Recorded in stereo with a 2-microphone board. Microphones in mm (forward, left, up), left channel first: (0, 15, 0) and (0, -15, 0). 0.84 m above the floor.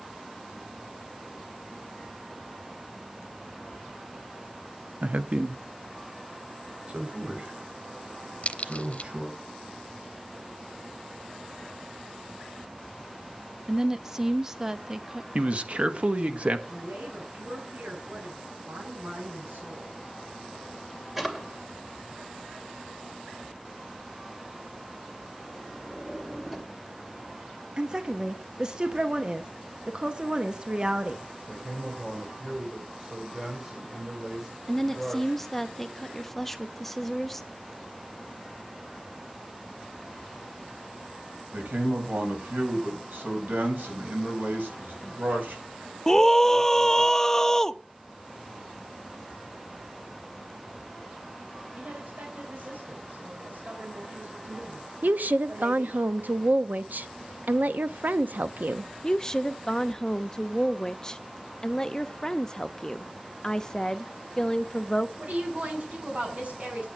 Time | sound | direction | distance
5.0 | a man speaking | 45° right (ahead or behind) | 0.8 m
8.4 | a crack | 40° left (ahead or behind) | 0.8 m
13.7 | a woman speaking | 20° right (ahead or behind) | 0.7 m
15.3 | a man speaking | 40° right (ahead or behind) | 1.2 m
16.7 | a woman speaking | 70° right (ahead or behind) | 7.5 m
21.2 | a drawer | 5° right (ahead or behind) | 2.5 m
27.8 | a woman speaking | 30° right (ahead or behind) | 1.1 m
31.5 | a man speaking | 25° right (ahead or behind) | 4 m
34.7 | a woman speaking | 10° left (ahead or behind) | 0.9 m
41.5 | a man speaking | 75° right (ahead or behind) | 5 m
46.1 | a scream | 15° left (ahead or behind) | 0.6 m
51.8 | a woman speaking | 60° right (ahead or behind) | 4 m
55.0 | a woman speaking | 65° right (ahead or behind) | 0.7 m
59.0 | a woman speaking | 20° left (ahead or behind) | 0.7 m
65.2 | a woman speaking | 60° right (ahead or behind) | 7 m